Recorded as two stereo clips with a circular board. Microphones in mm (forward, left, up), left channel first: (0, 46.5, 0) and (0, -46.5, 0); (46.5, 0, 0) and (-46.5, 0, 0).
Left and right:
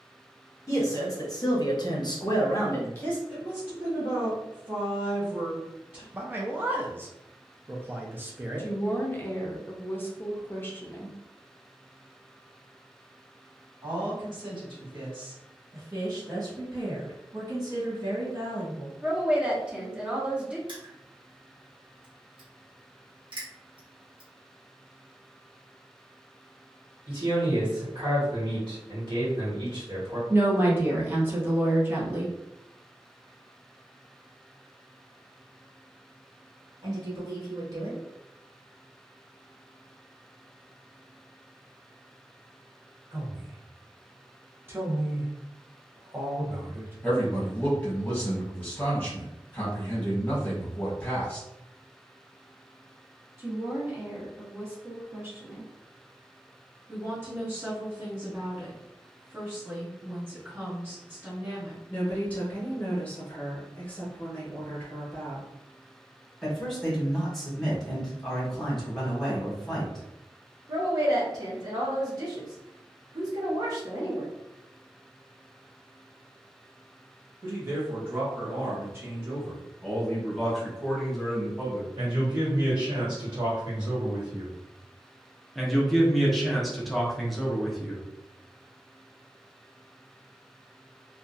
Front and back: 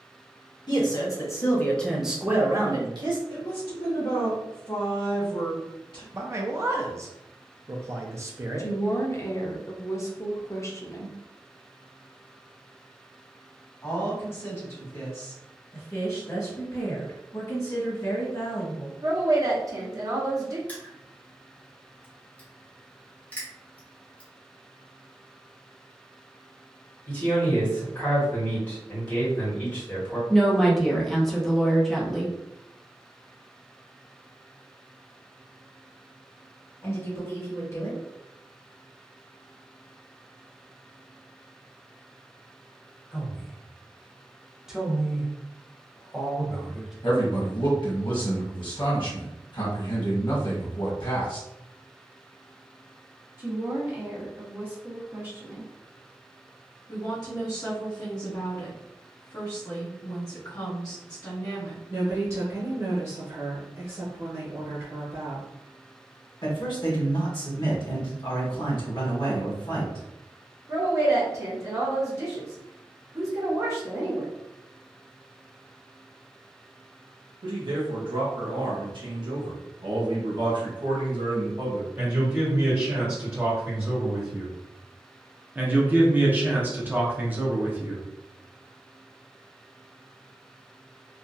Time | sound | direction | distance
0.7 | a man speaking | 35° left | 1.2 m
3.3 | a woman speaking | 25° right | 1.0 m
6.1 | a man speaking | 145° right | 0.5 m
8.6 | a woman speaking | 35° left | 0.6 m
13.8 | a woman speaking | 60° right | 1.3 m
15.7 | a woman speaking | 50° right | 1.6 m
19.0 | a woman speaking | 165° right | 0.7 m
20.7 | crushing | 70° right | 1.2 m
27.1 | a man speaking | 60° right | 1.4 m
30.3 | a woman speaking | 80° right | 0.7 m
36.8 | a woman speaking | 55° right | 1.4 m
43.1 | a man speaking | 100° right | 0.8 m
47.0 | a man speaking | 20° left | 1.2 m
53.4 | a woman speaking | 130° right | 0.9 m
56.9 | a woman speaking | 30° right | 1.3 m
61.9 | a woman speaking | 150° left | 1.0 m
66.4 | a man speaking | 5° left | 1.2 m
70.7 | a woman speaking | 130° right | 1.1 m
77.4 | a man speaking | 155° right | 1.0 m
79.8 | a man speaking | straight behind | 1.1 m
82.0 | a man speaking | 125° right | 1.4 m
85.5 | a man speaking | 175° left | 0.7 m